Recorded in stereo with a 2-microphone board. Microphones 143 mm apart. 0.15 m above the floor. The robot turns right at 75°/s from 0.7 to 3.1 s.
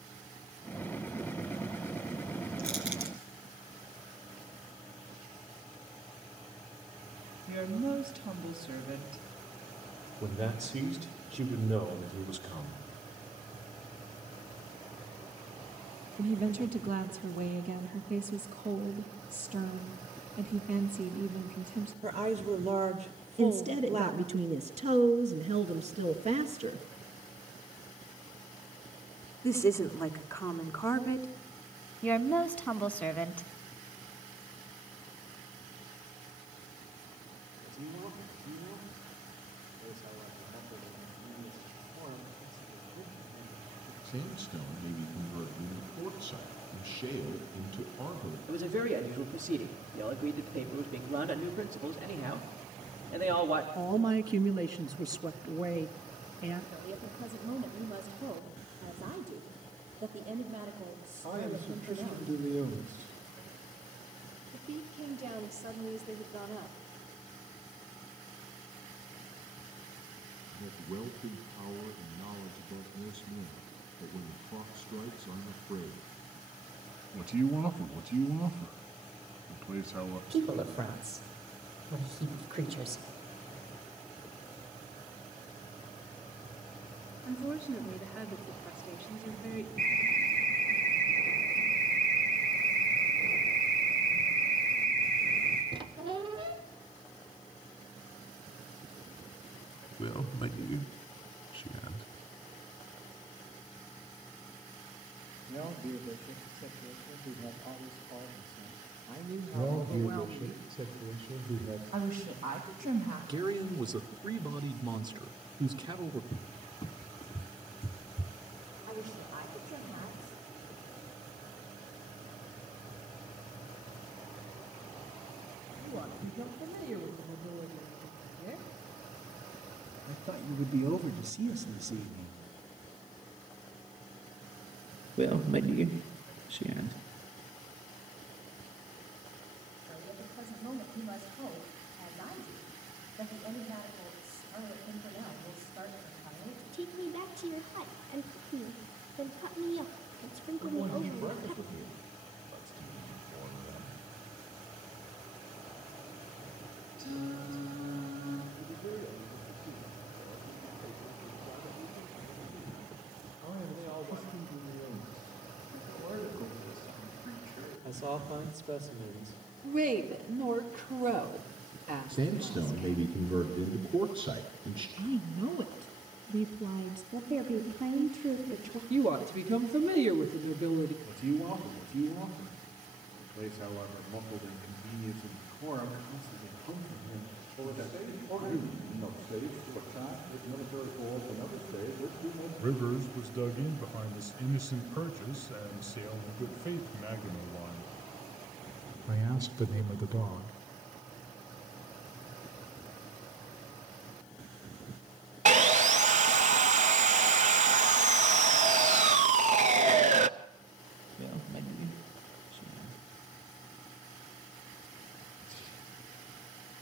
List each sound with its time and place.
2.6 s crushing: 10° left (ahead or behind), 4 m; by 3.2 s 25° right (ahead or behind), 4 m
7.5 s a woman speaking: 40° right (ahead or behind), 2.5 m
10.2 s a man speaking: 55° right (ahead or behind), 5.5 m
16.2 s a woman speaking: 65° right (ahead or behind), 3.5 m
22.0 s a woman speaking: 50° right (ahead or behind), 3.5 m
23.4 s a woman speaking: 50° right (ahead or behind), 1.6 m
29.4 s a woman speaking: 20° left (ahead or behind), 1.2 m
32.0 s a woman speaking: 10° left (ahead or behind), 1.1 m
37.6 s a man speaking: 65° right (ahead or behind), 6 m
44.0 s a man speaking: 30° right (ahead or behind), 4.5 m
48.5 s a man speaking: 65° right (ahead or behind), 4.5 m
53.8 s a woman speaking: 25° right (ahead or behind), 1.8 m
56.7 s a woman speaking: 60° right (ahead or behind), 4.5 m
61.2 s a man speaking: 60° right (ahead or behind), 5 m
64.5 s a woman speaking: 50° right (ahead or behind), 3.5 m
70.5 s a man speaking: 40° right (ahead or behind), 4 m
77.1 s a man speaking: 5° right (ahead or behind), 1.0 m
80.3 s a woman speaking: 45° right (ahead or behind), 4.5 m
87.2 s a woman speaking: 5° right (ahead or behind), 1.8 m
89.8 s an alarm: 75° right (ahead or behind), 6 m
95.7 s a squeak: 35° right (ahead or behind), 1.7 m
100.0 s a man speaking: 35° left (ahead or behind), 1.3 m
105.5 s a man speaking: 80° right, 7.5 m
109.5 s a man speaking: 40° right (ahead or behind), 3 m
111.9 s a woman speaking: 70° right (ahead or behind), 7.5 m
113.3 s a man speaking: 30° right (ahead or behind), 1.8 m
116.3 s a cupboard door: 40° left (ahead or behind), 0.5 m
118.9 s a woman speaking: 60° right (ahead or behind), 5.5 m
125.8 s a woman speaking: 80° right, 5.5 m
130.1 s a man speaking: 55° right (ahead or behind), 2.5 m
135.2 s a man speaking: 55° right (ahead or behind), 3 m
139.9 s a woman speaking: 45° right (ahead or behind), 8.5 m
146.7 s a woman speaking: 50° right (ahead or behind), 2.5 m
150.6 s a man speaking: 50° right (ahead or behind), 5.5 m
157.0 s singing: 75° right (ahead or behind), 9 m
158.5 s a man speaking: 70° right (ahead or behind), 4 m
163.4 s a man speaking: 75° right (ahead or behind), 7.5 m
165.7 s a man speaking: 75° right (ahead or behind), 9.5 m
167.8 s a man speaking: 55° right (ahead or behind), 4 m
169.6 s a woman speaking: 70° right (ahead or behind), 3.5 m
172.1 s a man speaking: 35° right (ahead or behind), 2 m
175.0 s a woman speaking: 35° right (ahead or behind), 4 m
177.1 s a woman speaking: 60° right (ahead or behind), 4 m
178.9 s a woman speaking: 50° right (ahead or behind), 2.5 m
181.0 s a man speaking: 65° right (ahead or behind), 9.5 m
187.6 s a man speaking: 65° right (ahead or behind), 7 m
192.6 s a man speaking: 25° right (ahead or behind), 2 m
199.1 s a man speaking: 25° right (ahead or behind), 1.9 m
205.4 s sawing: 60° right (ahead or behind), 0.6 m
211.2 s a man speaking: 40° right (ahead or behind), 3.5 m
215.5 s whispering: 65° right (ahead or behind), 6.5 m